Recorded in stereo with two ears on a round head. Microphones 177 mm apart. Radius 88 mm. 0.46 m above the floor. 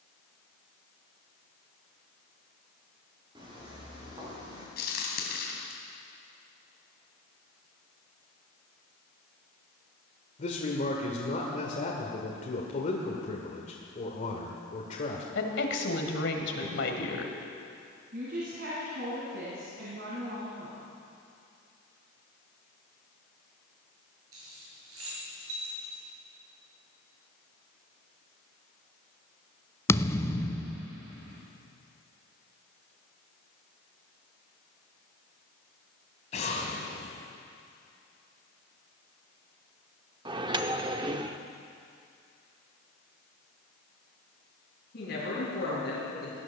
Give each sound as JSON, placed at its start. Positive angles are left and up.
{"t": 3.4, "sound": "footsteps", "side_deg": -20, "distance_m": 6.5}
{"t": 4.8, "sound": "a crack", "side_deg": 55, "distance_m": 3.0}
{"t": 10.4, "sound": "a man speaking", "side_deg": 40, "distance_m": 1.7}
{"t": 15.3, "sound": "a woman speaking", "side_deg": 65, "distance_m": 2.0}
{"t": 18.1, "sound": "a woman speaking", "side_deg": -55, "distance_m": 3.5}
{"t": 24.3, "sound": "keys jangling", "side_deg": -85, "distance_m": 6.0}
{"t": 29.9, "sound": "a thud", "side_deg": 15, "distance_m": 1.1}
{"t": 36.3, "sound": "an explosion", "side_deg": 35, "distance_m": 2.0}
{"t": 40.2, "sound": "a microwave", "side_deg": -25, "distance_m": 0.7}
{"t": 44.9, "sound": "a woman speaking", "side_deg": 50, "distance_m": 5.5}